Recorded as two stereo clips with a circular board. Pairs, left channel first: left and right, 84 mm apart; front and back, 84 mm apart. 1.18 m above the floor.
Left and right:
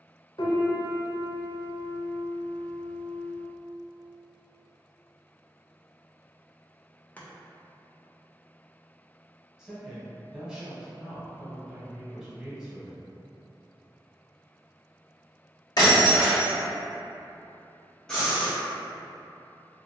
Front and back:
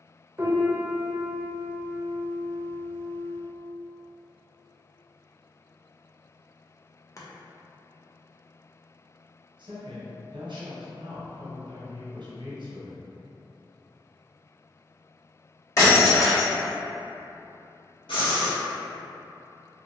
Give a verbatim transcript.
Second, thou shalt not covet thy neighbor's maidservant.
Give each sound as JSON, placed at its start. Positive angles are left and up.
{"t": 0.4, "sound": "a piano", "azimuth_deg": 115, "distance_m": 0.7}
{"t": 7.2, "sound": "chopping", "azimuth_deg": 25, "distance_m": 0.5}
{"t": 9.6, "sound": "a woman speaking", "azimuth_deg": -170, "distance_m": 1.0}
{"t": 15.8, "sound": "breaking glass", "azimuth_deg": 50, "distance_m": 1.5}
{"t": 18.1, "sound": "breathing", "azimuth_deg": 5, "distance_m": 1.0}